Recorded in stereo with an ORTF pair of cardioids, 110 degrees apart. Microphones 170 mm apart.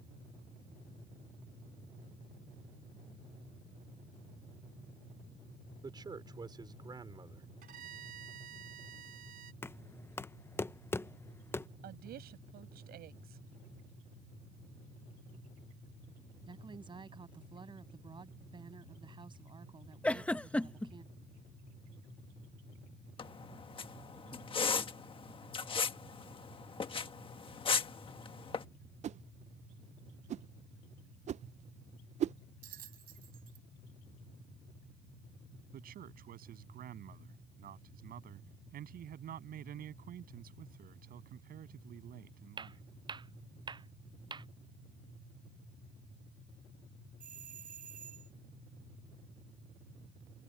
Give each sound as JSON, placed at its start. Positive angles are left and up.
{"t": 5.8, "sound": "a man speaking", "azimuth_deg": -25}
{"t": 7.6, "sound": "a violin", "azimuth_deg": -60}
{"t": 9.6, "sound": "knocking", "azimuth_deg": 15}
{"t": 11.8, "sound": "a woman speaking", "azimuth_deg": -65}
{"t": 16.5, "sound": "a woman speaking", "azimuth_deg": -30}
{"t": 20.0, "sound": "a giggle", "azimuth_deg": 10}
{"t": 23.2, "sound": "a squeak", "azimuth_deg": 30}
{"t": 29.0, "sound": "a whoosh", "azimuth_deg": -45}
{"t": 32.6, "sound": "a bell", "azimuth_deg": -60}
{"t": 35.7, "sound": "a man speaking", "azimuth_deg": -60}
{"t": 42.6, "sound": "footsteps", "azimuth_deg": -25}
{"t": 47.2, "sound": "a doorbell", "azimuth_deg": -50}